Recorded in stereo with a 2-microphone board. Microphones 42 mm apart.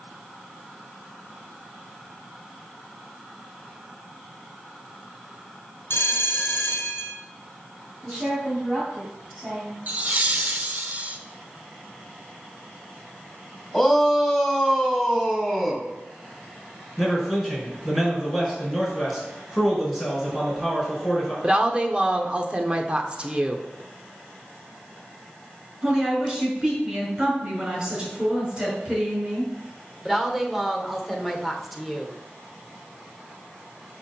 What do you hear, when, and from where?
5.9 s a bell: 70° left (ahead or behind), 1.6 m
8.0 s a woman speaking: 20° right (ahead or behind), 3 m
9.9 s laughter: 40° right (ahead or behind), 1.2 m
13.7 s a shout: 5° left (ahead or behind), 2.5 m
17.0 s a man speaking: centre (ahead or behind), 5.5 m
21.4 s a woman speaking: 25° right (ahead or behind), 1.1 m
25.8 s a woman speaking: 20° right (ahead or behind), 5 m
30.1 s a woman speaking: 5° right (ahead or behind), 1.5 m